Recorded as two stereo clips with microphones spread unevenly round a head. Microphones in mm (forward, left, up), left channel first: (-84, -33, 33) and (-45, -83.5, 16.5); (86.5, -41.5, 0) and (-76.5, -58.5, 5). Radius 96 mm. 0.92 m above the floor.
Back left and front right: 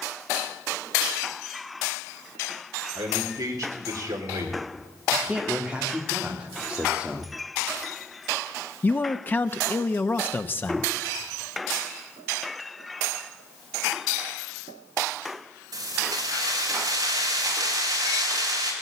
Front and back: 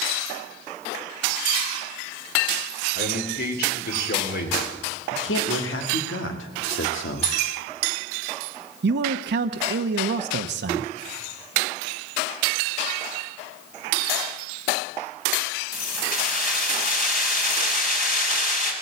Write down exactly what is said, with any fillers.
I am engaged with this young lady. I can't work half you've got, said Son. You are Count Ilya Rostov's son.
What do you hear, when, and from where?
3.0 s a man speaking: 20° right, 2 m
5.1 s a man speaking: 35° left, 1.5 m
8.8 s a man speaking: 165° right, 0.8 m
15.7 s keys jangling: 30° right, 3 m